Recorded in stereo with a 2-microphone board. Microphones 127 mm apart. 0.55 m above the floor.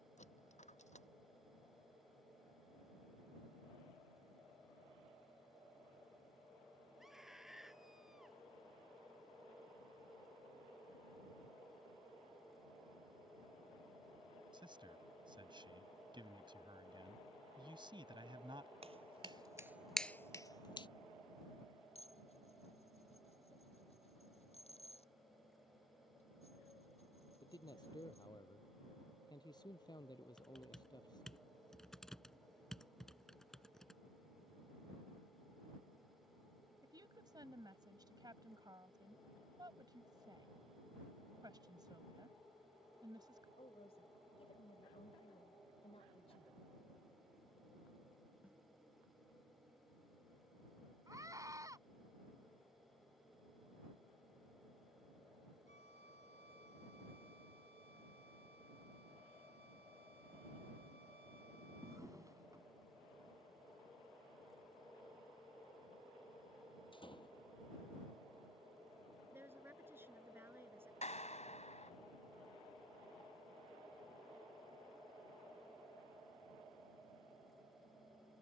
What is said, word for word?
"Sister," said she, giving it to her again, "you see that I have not..." It did not stir, however, and he soon found that it was only a stuffed snake. "If you could send a message to Captain Carleton, what would you say?" questioned Sylvia, and Missus Carleton... Oh, Rosa, keep it under your own command, and not hurt you. There's a repetition of the ballet this evening.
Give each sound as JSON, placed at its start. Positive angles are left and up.
{"t": 0.2, "sound": "a dropped coin", "side_deg": 70}
{"t": 7.0, "sound": "a scream", "side_deg": -5}
{"t": 14.5, "sound": "a man speaking", "side_deg": -40}
{"t": 18.8, "sound": "footsteps", "side_deg": -55}
{"t": 21.9, "sound": "dishes clattering", "side_deg": 55}
{"t": 27.4, "sound": "a man speaking", "side_deg": 35}
{"t": 30.4, "sound": "typing on a keyboard", "side_deg": 5}
{"t": 36.8, "sound": "a woman speaking", "side_deg": -35}
{"t": 43.6, "sound": "a woman speaking", "side_deg": 55}
{"t": 48.4, "sound": "a snare drum", "side_deg": -10}
{"t": 51.1, "sound": "a scream", "side_deg": -25}
{"t": 55.7, "sound": "a violin", "side_deg": 75}
{"t": 61.8, "sound": "a drawer", "side_deg": -25}
{"t": 66.9, "sound": "a door slam", "side_deg": 40}
{"t": 69.3, "sound": "a woman speaking", "side_deg": -15}
{"t": 71.0, "sound": "a clap", "side_deg": 65}